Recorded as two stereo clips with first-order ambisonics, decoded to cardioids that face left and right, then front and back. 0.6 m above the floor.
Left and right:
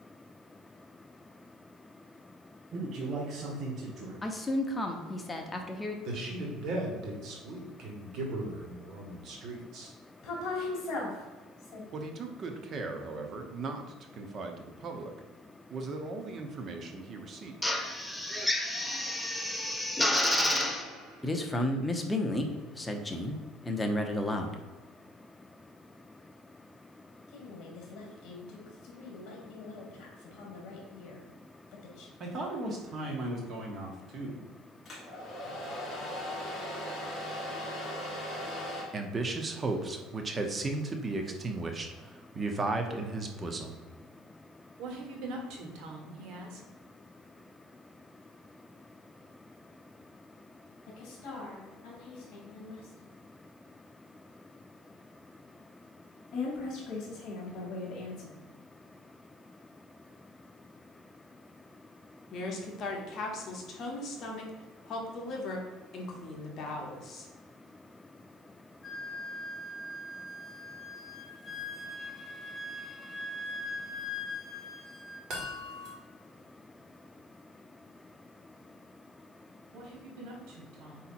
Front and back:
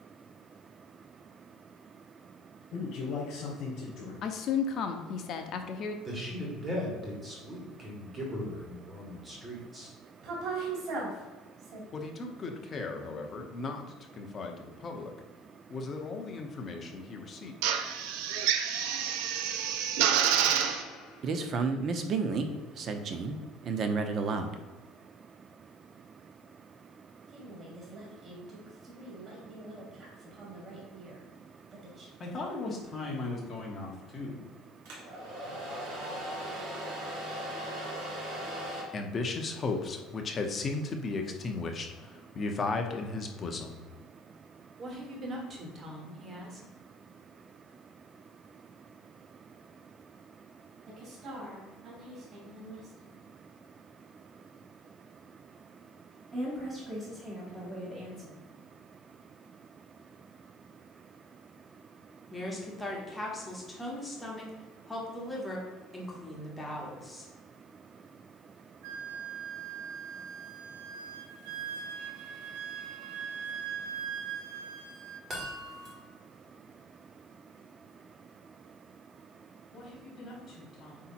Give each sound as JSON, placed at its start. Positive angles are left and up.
{"t": 2.7, "sound": "a man speaking", "azimuth_deg": -20, "distance_m": 3.0}
{"t": 4.2, "sound": "a woman speaking", "azimuth_deg": 20, "distance_m": 0.7}
{"t": 6.0, "sound": "a man speaking", "azimuth_deg": -115, "distance_m": 1.7}
{"t": 10.2, "sound": "a woman speaking", "azimuth_deg": 145, "distance_m": 3.0}
{"t": 11.9, "sound": "a man speaking", "azimuth_deg": -55, "distance_m": 0.8}
{"t": 17.6, "sound": "a drill", "azimuth_deg": 180, "distance_m": 0.6}
{"t": 21.2, "sound": "a man speaking", "azimuth_deg": 170, "distance_m": 0.6}
{"t": 27.3, "sound": "a woman speaking", "azimuth_deg": 125, "distance_m": 2.5}
{"t": 32.2, "sound": "a man speaking", "azimuth_deg": -55, "distance_m": 1.5}
{"t": 34.9, "sound": "a hair dryer", "azimuth_deg": 170, "distance_m": 3.0}
{"t": 38.9, "sound": "a man speaking", "azimuth_deg": -40, "distance_m": 0.6}
{"t": 44.8, "sound": "a woman speaking", "azimuth_deg": -120, "distance_m": 1.4}
{"t": 50.9, "sound": "a woman speaking", "azimuth_deg": 125, "distance_m": 2.5}
{"t": 56.3, "sound": "a woman speaking", "azimuth_deg": 120, "distance_m": 1.4}
{"t": 62.3, "sound": "a woman speaking", "azimuth_deg": 80, "distance_m": 1.2}
{"t": 68.8, "sound": "a flute", "azimuth_deg": 170, "distance_m": 0.7}
{"t": 75.3, "sound": "a chime", "azimuth_deg": -120, "distance_m": 1.6}
{"t": 79.7, "sound": "a woman speaking", "azimuth_deg": -65, "distance_m": 3.0}